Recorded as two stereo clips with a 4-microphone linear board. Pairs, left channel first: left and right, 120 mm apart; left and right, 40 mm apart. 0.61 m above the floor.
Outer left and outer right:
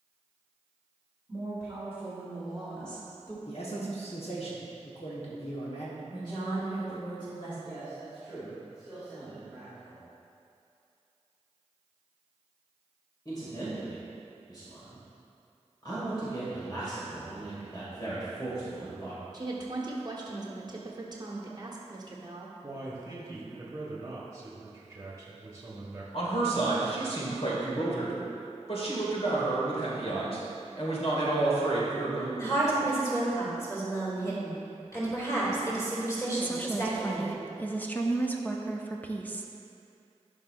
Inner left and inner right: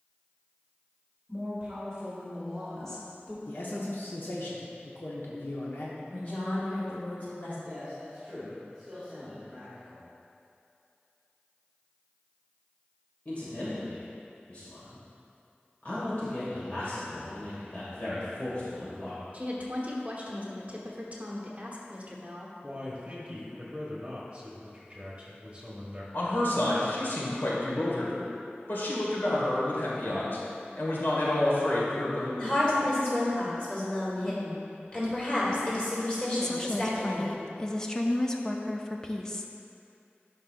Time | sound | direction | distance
1.3 | a woman speaking | 30° right (ahead or behind) | 2 m
3.5 | a man speaking | 60° left (ahead or behind) | 0.9 m
6.1 | a woman speaking | 45° left (ahead or behind) | 2.5 m
7.6 | a man speaking | 5° right (ahead or behind) | 2.5 m
13.2 | a man speaking | 35° left (ahead or behind) | 2.0 m
19.3 | a woman speaking | 35° right (ahead or behind) | 1.1 m
22.6 | a man speaking | 25° right (ahead or behind) | 1.1 m
26.1 | a man speaking | 55° left (ahead or behind) | 1.7 m
32.4 | a woman speaking | 25° left (ahead or behind) | 2.5 m
36.4 | a woman speaking | 15° left (ahead or behind) | 0.6 m